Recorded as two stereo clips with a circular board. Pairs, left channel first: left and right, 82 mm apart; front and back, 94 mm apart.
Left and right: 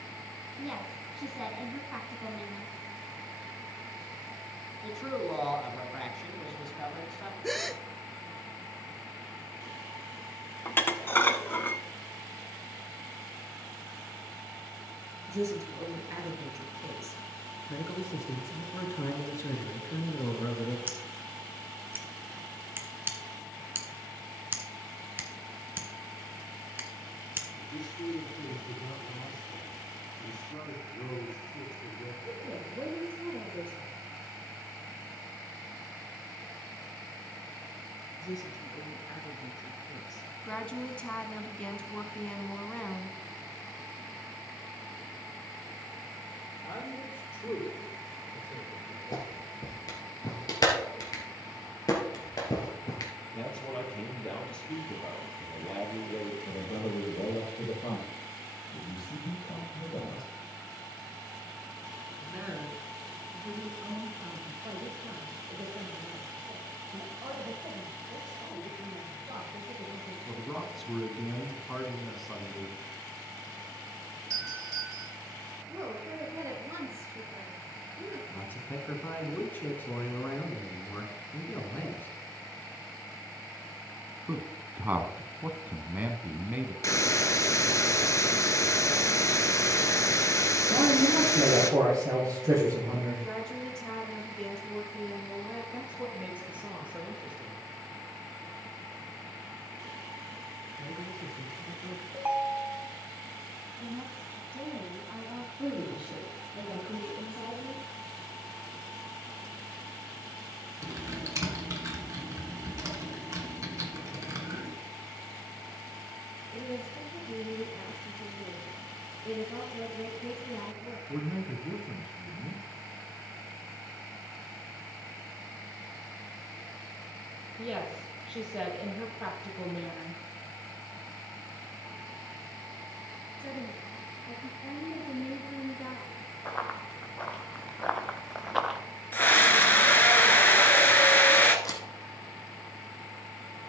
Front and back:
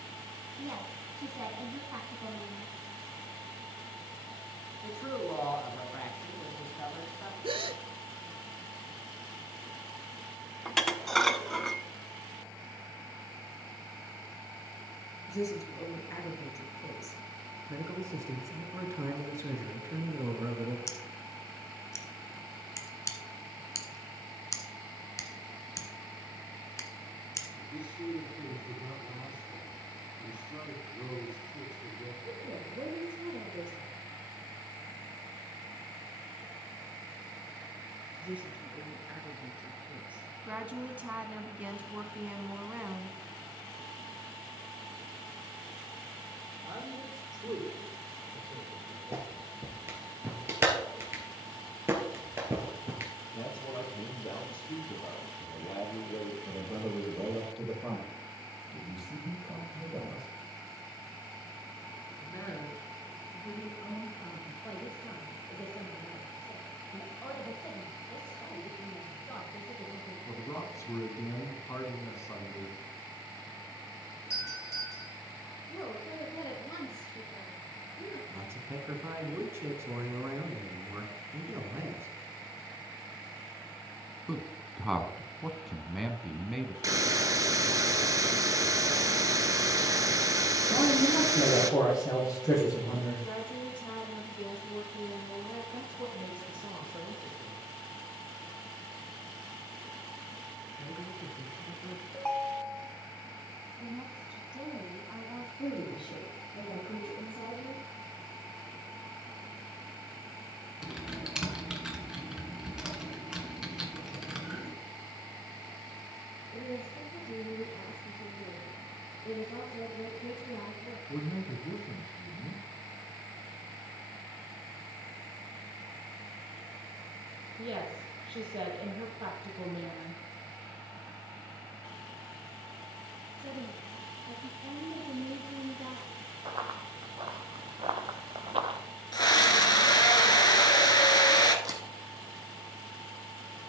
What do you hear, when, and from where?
0.6 s a woman speaking: 170° right, 1.2 m
4.8 s a man speaking: 15° left, 1.5 m
7.4 s a gasp: straight behind, 0.5 m
10.7 s dishes clattering: 80° left, 0.8 m
15.3 s a woman speaking: 50° right, 2.5 m
17.7 s a man speaking: 130° left, 2.5 m
20.9 s scissors: 40° right, 1.2 m
27.6 s a man speaking: 100° left, 5.5 m
32.2 s a woman speaking: 150° right, 3.5 m
38.2 s a woman speaking: 110° left, 2 m
40.4 s a woman speaking: 140° left, 1.0 m
46.6 s a man speaking: 145° left, 4 m
49.1 s a clap: 120° left, 2.5 m
53.3 s a man speaking: 15° left, 3.5 m
56.5 s a man speaking: 95° left, 5 m
62.2 s a woman speaking: 35° right, 1.7 m
64.6 s a woman speaking: 70° right, 5 m
70.3 s a man speaking: straight ahead, 1.7 m
74.3 s a doorbell: 55° right, 5 m
75.7 s a woman speaking: 40° right, 3 m
78.3 s a man speaking: 135° left, 1.9 m
84.3 s a man speaking: 90° right, 1.1 m
86.8 s a hiss: 135° left, 0.8 m
90.7 s a man speaking: 50° right, 4.5 m
93.2 s a woman speaking: 10° left, 4.5 m
95.7 s a man speaking: 160° right, 4 m
100.8 s a man speaking: 75° right, 2.5 m
102.1 s a ringtone: 60° right, 0.9 m
103.8 s a woman speaking: 115° right, 1.5 m
105.6 s a woman speaking: 10° right, 6 m
110.8 s typing on a keyboard: 100° right, 2 m
116.5 s a woman speaking: 10° left, 3.5 m
121.1 s a man speaking: 20° right, 2.5 m
127.6 s a woman speaking: 170° right, 4.5 m
133.4 s a woman speaking: 160° left, 2.5 m
136.4 s running footsteps: 155° left, 2 m; by 138.8 s 170° right, 1.2 m
139.1 s a scream: 30° left, 1.9 m
141.7 s a camera shutter: 130° left, 1.9 m